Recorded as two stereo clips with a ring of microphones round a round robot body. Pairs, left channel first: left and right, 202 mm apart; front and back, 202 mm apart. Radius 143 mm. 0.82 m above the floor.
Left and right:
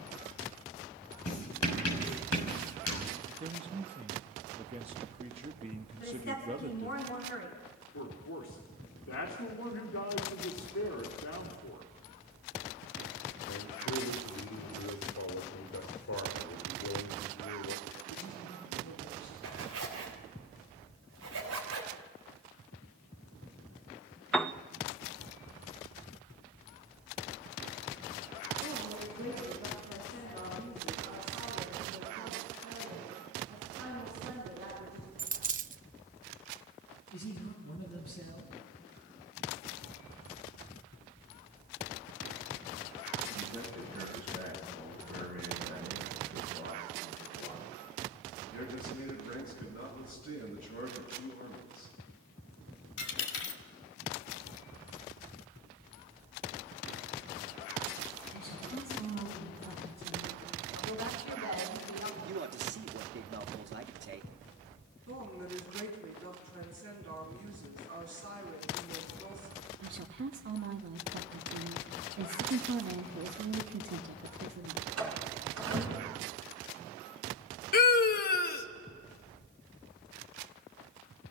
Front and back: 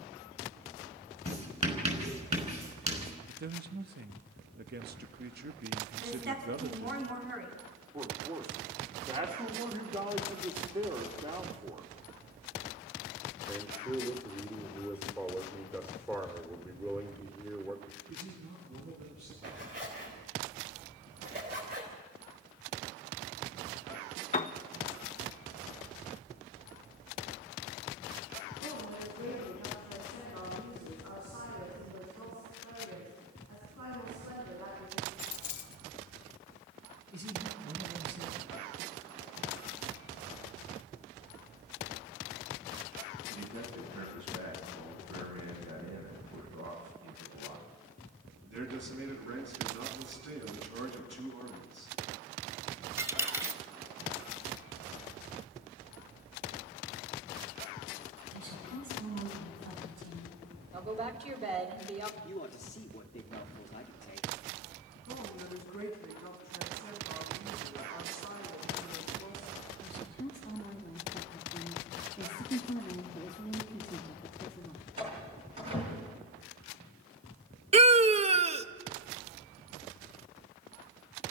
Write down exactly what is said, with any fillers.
There is nothing against a creature being considered relative. More and more hurry. Of course. That's what one who dies in despair is bound for. I am sure that the leading of U S Policy thus far will be willing to hear what... Their decimated ranks could not withstand the charge of two armies. I'll go back to your bed and be up. You ought to see what big mouthfuls I can take. Oh, that is greatly not transcend our reasons, our silence in your trust. I shall pass all my life with the and seeking for a land that is only contented with his life.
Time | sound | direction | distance
1.2 | writing | 120° left | 6 m
3.3 | a man speaking | 150° right | 0.8 m
6.0 | a woman speaking | 150° left | 7 m
7.9 | a man speaking | 115° left | 2.5 m
13.5 | a man speaking | 100° left | 2 m
18.1 | a man speaking | 150° left | 10 m
19.4 | a zipper | 120° right | 4 m
24.3 | a piano | 5° left | 1.1 m
28.6 | a woman speaking | 160° right | 10 m
35.2 | a dropped coin | 35° right | 0.8 m
37.1 | a man speaking | 150° left | 5 m
43.3 | a man speaking | 155° right | 8.5 m
48.5 | a man speaking | 155° left | 10 m
53.0 | a dropped coin | 100° left | 1.9 m
58.3 | a woman speaking | 160° right | 6.5 m
60.7 | a woman speaking | 125° left | 4 m
62.2 | a man speaking | 65° right | 1.7 m
65.1 | a woman speaking | 145° right | 6.5 m
69.8 | a woman speaking | 75° right | 1.1 m
75.0 | a door slam | 110° right | 3.5 m
77.7 | a scream | 125° left | 1.0 m